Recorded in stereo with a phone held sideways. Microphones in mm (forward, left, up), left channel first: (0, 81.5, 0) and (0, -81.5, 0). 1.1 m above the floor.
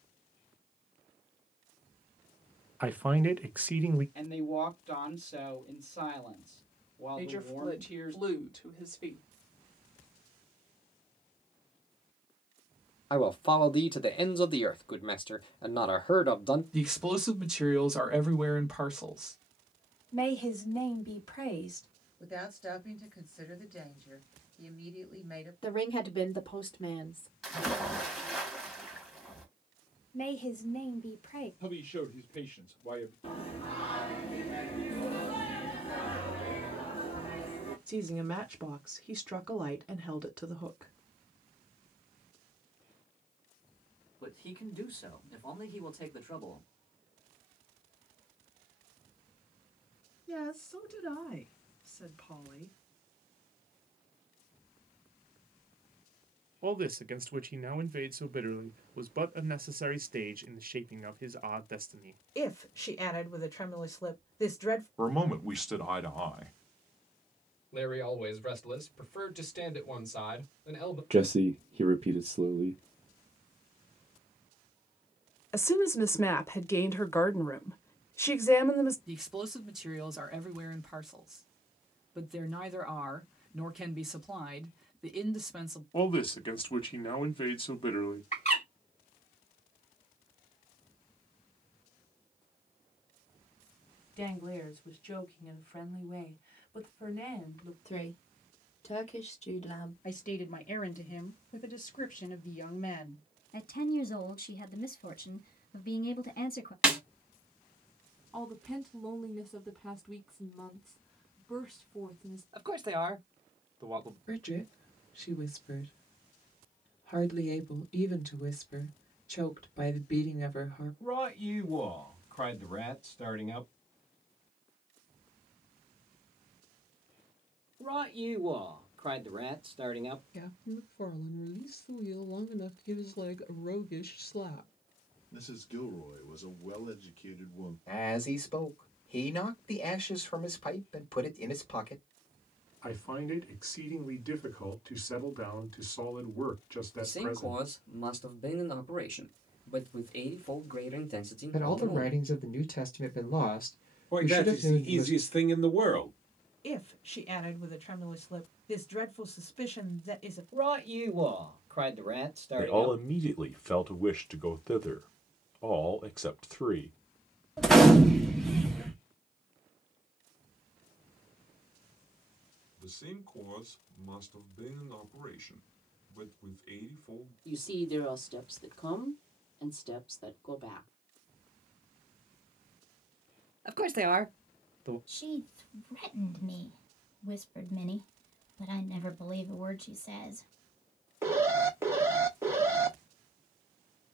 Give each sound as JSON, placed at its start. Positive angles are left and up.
{"t": 2.8, "sound": "a man speaking", "side_deg": -10, "distance_m": 0.5}
{"t": 4.2, "sound": "a woman speaking", "side_deg": 50, "distance_m": 2.5}
{"t": 7.2, "sound": "a woman speaking", "side_deg": 30, "distance_m": 2.0}
{"t": 13.1, "sound": "a man speaking", "side_deg": 30, "distance_m": 0.7}
{"t": 16.7, "sound": "a man speaking", "side_deg": -5, "distance_m": 1.3}
{"t": 20.1, "sound": "a woman speaking", "side_deg": 20, "distance_m": 2.0}
{"t": 22.2, "sound": "a woman speaking", "side_deg": 10, "distance_m": 1.8}
{"t": 25.6, "sound": "a woman speaking", "side_deg": 30, "distance_m": 1.5}
{"t": 27.4, "sound": "a splash", "side_deg": 0, "distance_m": 1.6}
{"t": 30.1, "sound": "a woman speaking", "side_deg": 50, "distance_m": 1.0}
{"t": 31.6, "sound": "a man speaking", "side_deg": 55, "distance_m": 2.0}
{"t": 33.2, "sound": "singing", "side_deg": 35, "distance_m": 1.6}
{"t": 37.9, "sound": "a woman speaking", "side_deg": -5, "distance_m": 0.8}
{"t": 44.2, "sound": "a man speaking", "side_deg": 30, "distance_m": 1.7}
{"t": 50.3, "sound": "a woman speaking", "side_deg": 10, "distance_m": 2.0}
{"t": 56.6, "sound": "a man speaking", "side_deg": -65, "distance_m": 0.5}
{"t": 62.4, "sound": "a woman speaking", "side_deg": 20, "distance_m": 0.7}
{"t": 65.0, "sound": "a man speaking", "side_deg": 0, "distance_m": 1.0}
{"t": 67.7, "sound": "a man speaking", "side_deg": 50, "distance_m": 3.5}
{"t": 71.1, "sound": "a man speaking", "side_deg": -40, "distance_m": 0.5}
{"t": 75.5, "sound": "a woman speaking", "side_deg": 15, "distance_m": 0.6}
{"t": 79.1, "sound": "a man speaking", "side_deg": 0, "distance_m": 1.0}
{"t": 85.9, "sound": "a man speaking", "side_deg": 30, "distance_m": 1.2}
{"t": 88.3, "sound": "a bird", "side_deg": 45, "distance_m": 2.0}
{"t": 94.2, "sound": "a woman speaking", "side_deg": 30, "distance_m": 3.0}
{"t": 97.8, "sound": "a woman speaking", "side_deg": 45, "distance_m": 1.4}
{"t": 100.0, "sound": "a woman speaking", "side_deg": 50, "distance_m": 1.3}
{"t": 103.5, "sound": "a woman speaking", "side_deg": 70, "distance_m": 1.3}
{"t": 106.8, "sound": "a snare drum", "side_deg": -5, "distance_m": 1.6}
{"t": 108.3, "sound": "a woman speaking", "side_deg": 0, "distance_m": 1.7}
{"t": 112.5, "sound": "a man speaking", "side_deg": -25, "distance_m": 0.9}
{"t": 114.3, "sound": "a woman speaking", "side_deg": 50, "distance_m": 3.0}
{"t": 121.0, "sound": "a man speaking", "side_deg": 45, "distance_m": 3.5}
{"t": 127.8, "sound": "a man speaking", "side_deg": -35, "distance_m": 0.9}
{"t": 130.3, "sound": "a woman speaking", "side_deg": 75, "distance_m": 0.7}
{"t": 135.3, "sound": "a man speaking", "side_deg": 40, "distance_m": 1.1}
{"t": 137.9, "sound": "a man speaking", "side_deg": 35, "distance_m": 3.0}
{"t": 142.8, "sound": "a man speaking", "side_deg": 25, "distance_m": 3.5}
{"t": 146.9, "sound": "a man speaking", "side_deg": 55, "distance_m": 2.5}
{"t": 151.5, "sound": "a man speaking", "side_deg": 60, "distance_m": 0.8}
{"t": 154.1, "sound": "a man speaking", "side_deg": 40, "distance_m": 1.7}
{"t": 156.6, "sound": "a woman speaking", "side_deg": 40, "distance_m": 1.2}
{"t": 160.5, "sound": "a man speaking", "side_deg": -40, "distance_m": 1.0}
{"t": 162.6, "sound": "a man speaking", "side_deg": 5, "distance_m": 0.6}
{"t": 167.6, "sound": "a gunshot", "side_deg": 0, "distance_m": 0.7}
{"t": 172.8, "sound": "a man speaking", "side_deg": 30, "distance_m": 3.5}
{"t": 177.4, "sound": "a woman speaking", "side_deg": 30, "distance_m": 1.8}
{"t": 183.7, "sound": "a man speaking", "side_deg": -60, "distance_m": 0.5}
{"t": 185.1, "sound": "a woman speaking", "side_deg": 40, "distance_m": 3.5}
{"t": 191.2, "sound": "an alarm", "side_deg": -15, "distance_m": 0.8}